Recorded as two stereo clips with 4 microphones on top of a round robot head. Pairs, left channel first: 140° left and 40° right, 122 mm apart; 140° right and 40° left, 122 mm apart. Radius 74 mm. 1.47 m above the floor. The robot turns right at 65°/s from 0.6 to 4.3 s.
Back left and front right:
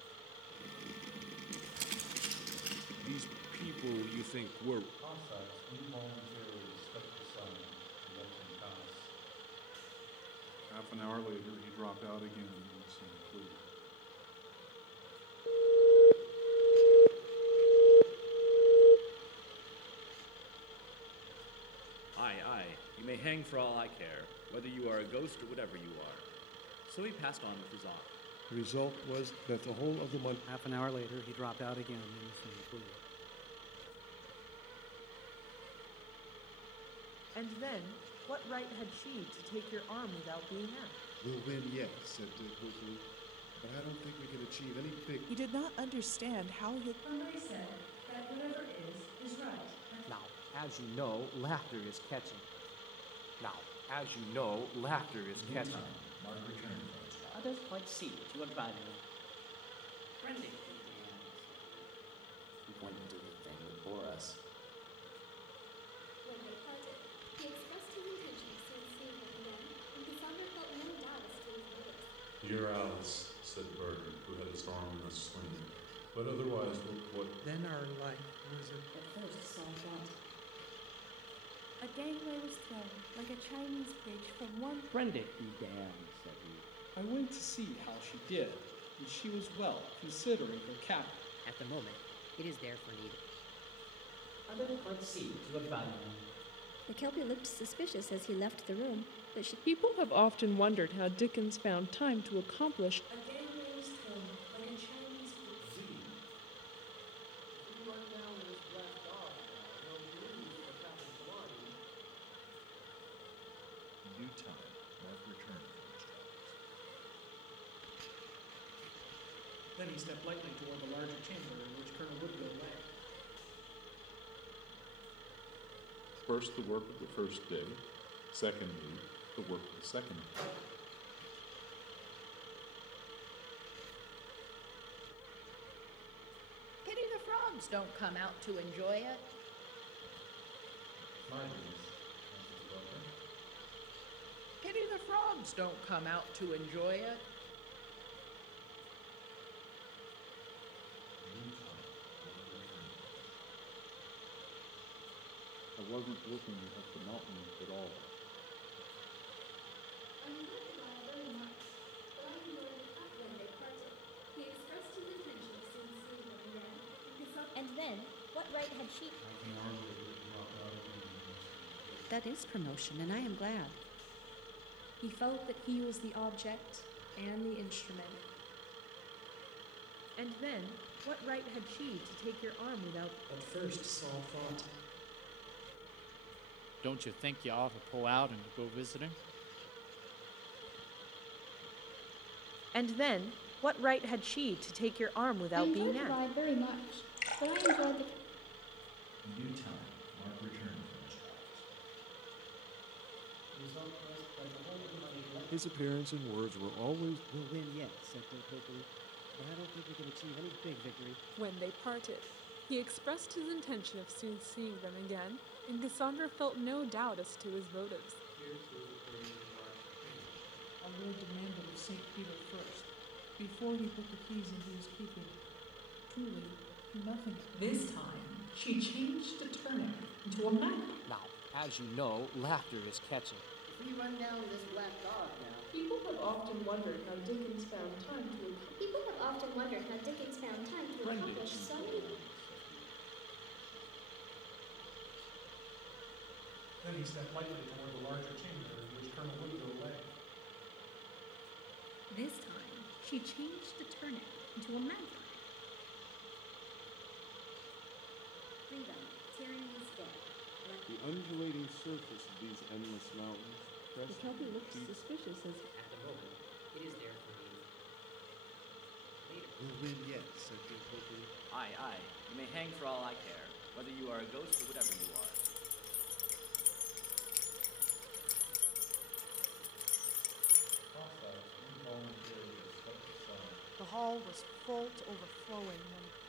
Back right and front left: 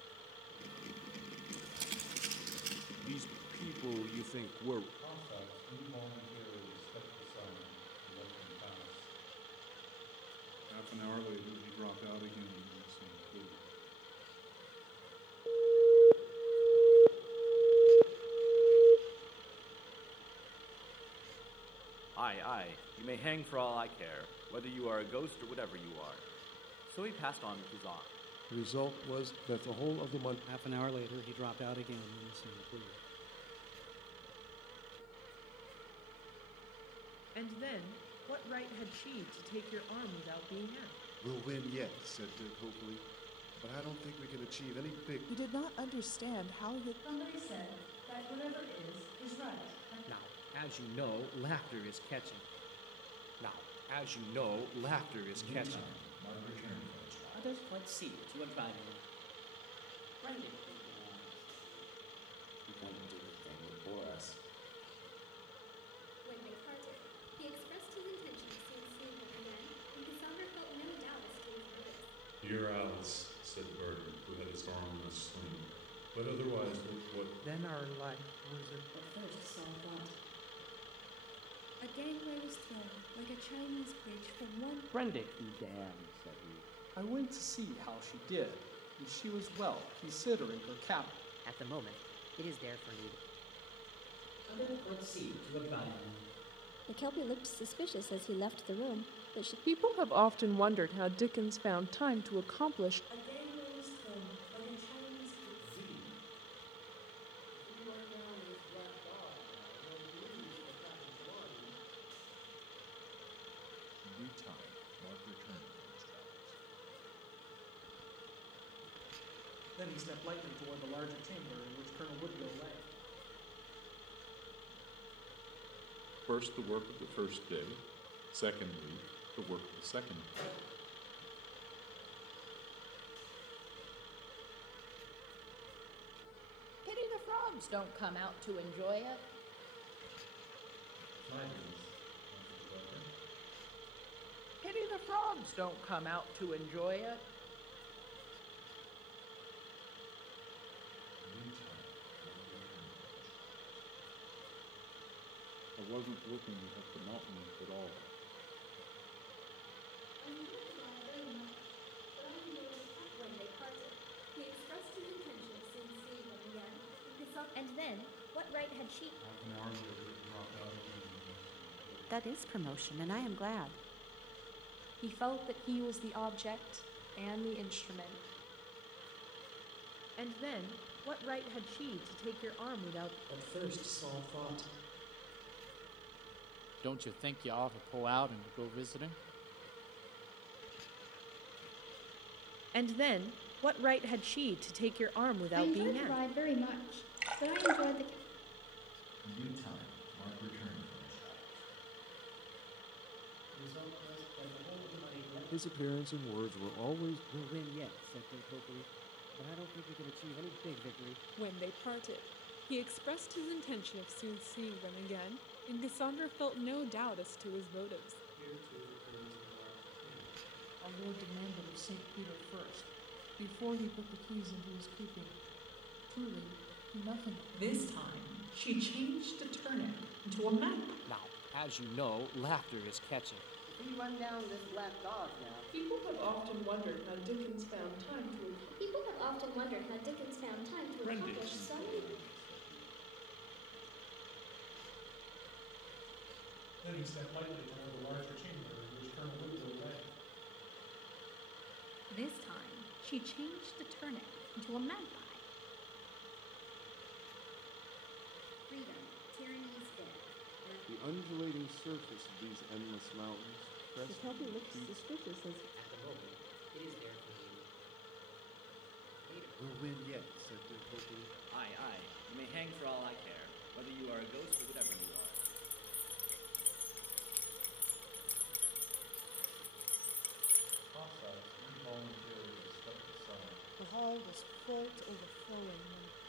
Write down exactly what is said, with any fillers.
These people, you think, were... Cossacks involuntarily stepped aside and let them pass. Half an hour later, he dropped out again and seemed clear. Aye, aye, you may hang for all I care, whether you are a ghost or whatever you are. So he passed on with his arm. The result was that the whole of the month... Half an hour later, he dropped out again and seemed clear. And then, what right had she to take your arm without being asked? We'll win yet, said Dick hopefully. But I don't think we can achieve any big... He did not understand how he... Somebody said that whatever is, is right. Now, as you know, laughter is catching. Now, as you know, laughter is catching. I don't quite see what you are driving at. Friendly people. We want to do the thing before us. When they parted, he expressed his intention of soon seeing him again, and Cassandra felt no doubts to his motives. Dear Alice, said Berger, who had his arm in a sling, but otherwise looked what... Then our life was a... At first saw what? A gangway was thrown, like a Chinese bridge from one... Brenda be damned, said he. I went to see how she did, and she was well, considering her capital. At the moment, it is there for neither. I don't quite see to the value. The Kelpie looked suspicious as he left the room, but she... People have often wondered how Dickens found time to accomplish... A gangway was thrown, like a Chinese bridge. See? You are now in this black dog, no news for Captain Blood. In due time, Mark returned. Then he stepped lightly toward the larger chamber in which Colonel Woodville lay. First, the work of the first day. Secondly, the work of the second day. Pity the frogs don't come out to enjoy it. Pity the frogs don't come out to enjoy it. I wasn't looking at the mountains at all. I enjoyed it all very much, but I enjoyed it when they parted. He expressed his intention of soon seeing him again, and then, what right had she? That is promotion, and I am glad. He felt that he was the object and the instrument. And then, what right had she to take your arm without... At first, Saul thought... Don't you think you ought to pull out and go visiting? And then, what right had she to take your arm without being asked? I enjoyed the ride very much, but I enjoyed the... In due time, Mark returned from his travels. His appearance and words were always... We'll win yet, said Dick hopefully, but I don't think we can achieve any big victory. When they parted, he expressed his intention of soon seeing them again, and Cassandra felt no doubt as to his motives. Our Lord demanded of Saint Peter first, before he put the keys into his keeping. Truly, nothing. This time, she changed the turnip into a map. Now, as you know, laughter is catching. If we run down this black dog now... People have often wondered how Dickens found time to... People have often wondered how Dickens found time to accomplish so many... Then he stepped lightly toward the larger chamber in which Colonel Woodville lay. This time, she changed the turnip into a mantle. Freedom, tyranny is dead. The undulating surface of these endless mountains. The Kelpie looks suspicious as... At the moment, it is there for me. Later. We'll win yet, said Dick hopefully. Aye, aye. You may hang for all I care, whether you are a ghost or whatever you are. The hall was full to overflowing when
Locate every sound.
1.5 s crumpling: 35° right, 8 m; by 2.9 s 55° left, 8 m
3.0 s a man speaking: 110° right, 0.7 m; by 4.9 s 25° right, 0.7 m
5.0 s a man speaking: 95° right, 7.5 m
10.7 s a man speaking: 45° left, 2.5 m
15.5 s an alarm: 130° left, 0.5 m
22.2 s a man speaking: 140° left, 1.4 m
28.5 s a man speaking: 170° left, 0.8 m
30.5 s a man speaking: 65° left, 0.8 m
37.4 s a woman speaking: 150° right, 1.8 m
41.2 s a man speaking: 130° left, 1.8 m
45.3 s a woman speaking: 85° right, 0.6 m
47.0 s a woman speaking: 50° right, 9 m
50.1 s a man speaking: 155° right, 0.9 m
53.4 s a man speaking: 65° left, 1.6 m
55.3 s a man speaking: 70° left, 8.5 m
57.3 s a man speaking: 55° left, 3 m
60.2 s a man speaking: 25° right, 4 m
62.7 s a man speaking: 100° right, 4 m
66.2 s a woman speaking: 170° right, 4 m
72.4 s a man speaking: 10° left, 6 m
77.4 s a woman speaking: 40° right, 1.6 m
78.9 s a woman speaking: 5° left, 3.5 m
81.8 s a woman speaking: 120° right, 2 m
84.9 s a man speaking: 45° right, 1.0 m
87.0 s a man speaking: 100° left, 1.8 m
91.5 s a man speaking: 110° left, 0.5 m
94.5 s a man speaking: 125° right, 7 m
96.9 s a woman speaking: 165° left, 1.0 m
99.7 s a woman speaking: 105° left, 0.5 m
103.1 s a woman speaking: 70° right, 7.5 m
105.6 s a man speaking: 90° right, 5.5 m
107.5 s a man speaking: 95° right, 6 m
114.0 s a man speaking: 25° right, 1.7 m
119.8 s a man speaking: 30° right, 3.5 m
126.3 s a man speaking: 90° left, 1.7 m
130.3 s a microwave: 100° right, 9 m
136.8 s a woman speaking: 15° right, 1.7 m
141.1 s a man speaking: 10° left, 5.5 m
144.6 s a woman speaking: 40° right, 1.3 m
151.2 s a man speaking: 65° left, 5.5 m
155.8 s a man speaking: 80° left, 1.4 m
160.2 s a woman speaking: 90° right, 7 m
163.2 s a woman speaking: 115° left, 5 m
167.6 s a woman speaking: 175° right, 1.9 m
169.2 s a man speaking: 60° right, 9.5 m
172.1 s a woman speaking: 115° left, 0.7 m
175.0 s a woman speaking: 120° left, 2.5 m
180.2 s a woman speaking: 50° right, 1.1 m
183.3 s a woman speaking: 15° right, 5.5 m
186.8 s a man speaking: 15° right, 0.5 m
192.7 s a woman speaking: 55° left, 0.7 m
195.6 s a woman speaking: 175° right, 3.5 m
197.2 s dripping: 120° left, 2.5 m
199.2 s a man speaking: 70° right, 9.5 m
203.5 s a man speaking: 10° left, 8.5 m
205.5 s a man speaking: 85° right, 0.6 m
207.3 s a man speaking: 35° right, 0.7 m
211.4 s a woman speaking: 100° right, 0.6 m
218.4 s a man speaking: 55° left, 5.5 m
220.8 s a woman speaking: 95° left, 2.5 m
227.5 s a woman speaking: 85° left, 6 m
231.1 s a man speaking: 175° right, 0.6 m
233.7 s a man speaking: 40° right, 4 m
235.7 s a woman speaking: 80° left, 6.5 m
238.8 s a woman speaking: 5° right, 5.5 m
241.0 s a man speaking: 165° right, 2.5 m
246.8 s a man speaking: 95° right, 10 m
252.1 s a woman speaking: 135° left, 2.5 m
258.7 s a woman speaking: 145° right, 3 m
260.9 s a man speaking: 95° left, 0.9 m
264.1 s a woman speaking: 30° right, 1.1 m
265.8 s a man speaking: 5° right, 4.5 m
269.6 s a man speaking: 40° right, 1.6 m
271.5 s a man speaking: 50° left, 2.5 m
274.5 s keys jangling: 145° left, 0.8 m
280.9 s a man speaking: 95° left, 6.5 m
283.8 s a woman speaking: 130° right, 0.9 m